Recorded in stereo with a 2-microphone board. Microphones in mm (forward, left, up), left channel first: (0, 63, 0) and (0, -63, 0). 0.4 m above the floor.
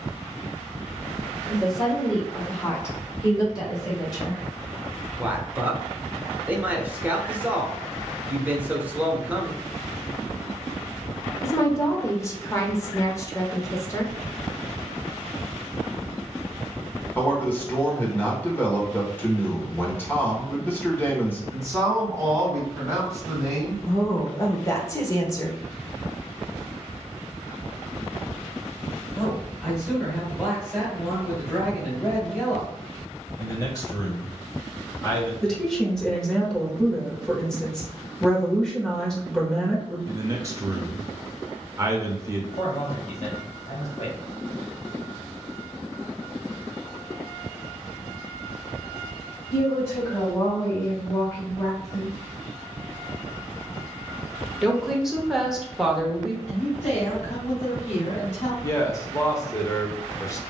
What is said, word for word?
With a sudden leap of the heart, he looked at the signature. Why, Buck, they might have scalped us all if you'd been so slow in coming. It's my dolly, she cried and snatched her up and kissed her. However, the storm had not developed up to noon when Tom, with Mister Damon's "in solemn awe we pronounce the name." Oh, oh, that's his answer. No, I'd sooner have the black satin one with the dragon in red and yellow. In the next room, I... The teachings and example of Buddha, for instance, revolutionized Brahmanic... In the next room, Ivan Theodore... For a moment, he said, I must wait. You took her while we were walking rapidly. Don't cling so fast, Father will be... And there, come with her here and tell... Yes, lost it, or, or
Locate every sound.
1.5 s a woman speaking: 5° right (ahead or behind), 1.4 m; by 4.4 s 35° left (ahead or behind), 2.5 m
5.2 s a man speaking: 15° right (ahead or behind), 0.8 m
11.4 s a woman speaking: 25° left (ahead or behind), 0.8 m
17.1 s a man speaking: 15° left (ahead or behind), 1.3 m
21.5 s a man speaking: 15° right (ahead or behind), 2 m
23.9 s a woman speaking: 25° left (ahead or behind), 1.0 m
29.1 s a man speaking: 25° left (ahead or behind), 1.5 m
33.4 s a man speaking: 25° left (ahead or behind), 1.5 m
35.4 s a woman speaking: 5° left (ahead or behind), 1.4 m
40.1 s a man speaking: 25° right (ahead or behind), 0.9 m
42.6 s a man speaking: 65° left (ahead or behind), 1.8 m
49.5 s a woman speaking: 25° left (ahead or behind), 2 m
54.6 s a woman speaking: 5° right (ahead or behind), 0.9 m
56.5 s a man speaking: 60° left (ahead or behind), 2.5 m
58.6 s a man speaking: 25° left (ahead or behind), 0.8 m